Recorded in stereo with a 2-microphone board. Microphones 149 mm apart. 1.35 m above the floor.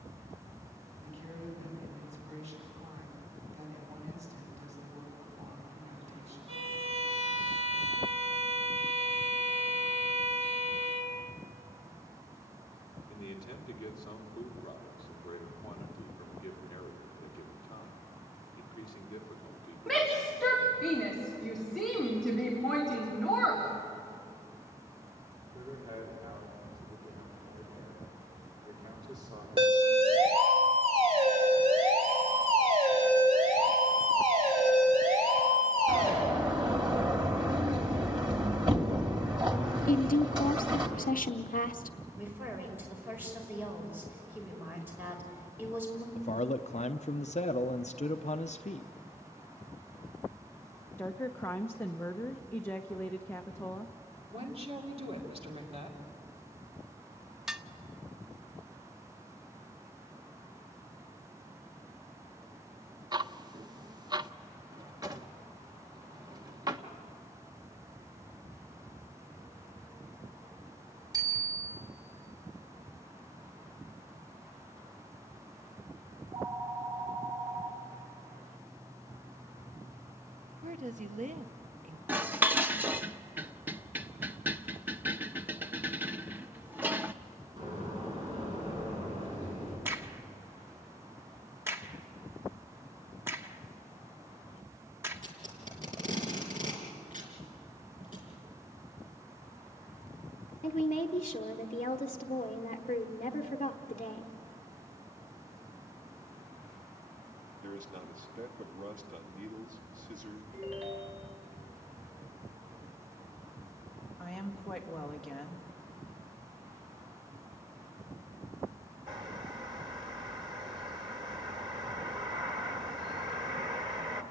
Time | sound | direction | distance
1.0 | a woman speaking | 50° right (ahead or behind) | 9 m
6.5 | a violin | 45° right (ahead or behind) | 4.5 m
13.1 | a man speaking | 30° left (ahead or behind) | 2.5 m
19.9 | a shout | 5° left (ahead or behind) | 3.5 m
25.5 | a man speaking | 30° right (ahead or behind) | 3.5 m
29.6 | a siren | 40° right (ahead or behind) | 3 m
35.9 | a door slam | 35° right (ahead or behind) | 2 m
39.9 | a woman speaking | 80° left | 0.7 m
42.2 | a woman speaking | 15° right (ahead or behind) | 5.5 m
46.1 | a man speaking | 55° left (ahead or behind) | 0.6 m
51.0 | a woman speaking | 15° left (ahead or behind) | 0.9 m
54.3 | a woman speaking | 45° right (ahead or behind) | 3 m
57.5 | dishes clattering | 5° right (ahead or behind) | 0.7 m
63.1 | ticking | 30° right (ahead or behind) | 0.5 m
64.7 | a drawer | 25° right (ahead or behind) | 1.3 m
71.1 | a bicycle bell | 30° right (ahead or behind) | 8 m
76.2 | a phone ringing | 60° right (ahead or behind) | 5.5 m
80.6 | a woman speaking | 60° right (ahead or behind) | 0.9 m
82.1 | dishes clattering | 15° right (ahead or behind) | 0.6 m
87.6 | a door slam | 35° right (ahead or behind) | 9 m
89.8 | a crack | 15° right (ahead or behind) | 1.1 m
95.2 | tape being pulled | 65° right (ahead or behind) | 4.5 m
100.6 | a woman speaking | 50° left (ahead or behind) | 1.1 m
107.6 | a man speaking | 70° right (ahead or behind) | 1.8 m
110.5 | a ringtone | 50° right (ahead or behind) | 3 m
114.2 | a woman speaking | 5° left (ahead or behind) | 2.5 m
119.1 | a bird | 35° right (ahead or behind) | 1.9 m